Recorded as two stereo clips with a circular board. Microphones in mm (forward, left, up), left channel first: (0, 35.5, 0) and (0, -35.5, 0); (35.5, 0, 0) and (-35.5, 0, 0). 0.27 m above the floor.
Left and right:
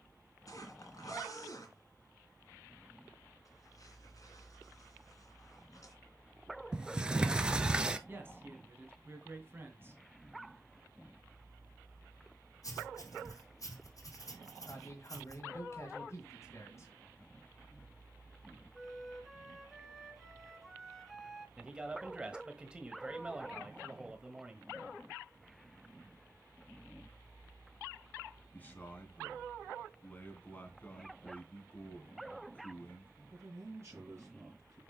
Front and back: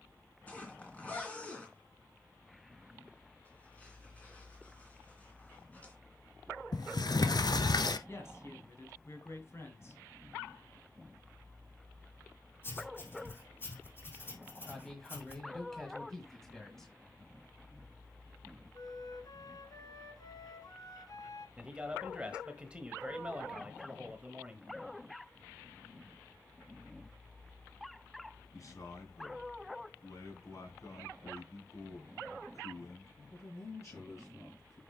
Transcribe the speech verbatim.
Yes, he admitted. We're great friends. Are they hungry? I don't care to repeat the experience. Then he got up and dressed, but continued very melancholy for the whole of the morning. Beside her lay a black-eyed baby boy, cooing, but an angel is not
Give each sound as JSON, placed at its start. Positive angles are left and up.
{"t": 0.5, "sound": "a zipper", "azimuth_deg": 65, "distance_m": 2.5}
{"t": 6.7, "sound": "a sliding door", "azimuth_deg": -10, "distance_m": 0.8}
{"t": 8.1, "sound": "a man speaking", "azimuth_deg": -40, "distance_m": 2.5}
{"t": 12.6, "sound": "writing", "azimuth_deg": 55, "distance_m": 3.5}
{"t": 14.6, "sound": "a man speaking", "azimuth_deg": 80, "distance_m": 1.3}
{"t": 18.7, "sound": "a flute", "azimuth_deg": 0, "distance_m": 1.3}
{"t": 21.6, "sound": "a man speaking", "azimuth_deg": -140, "distance_m": 1.5}
{"t": 28.5, "sound": "a man speaking", "azimuth_deg": 25, "distance_m": 2.5}
{"t": 33.3, "sound": "a man speaking", "azimuth_deg": -45, "distance_m": 3.5}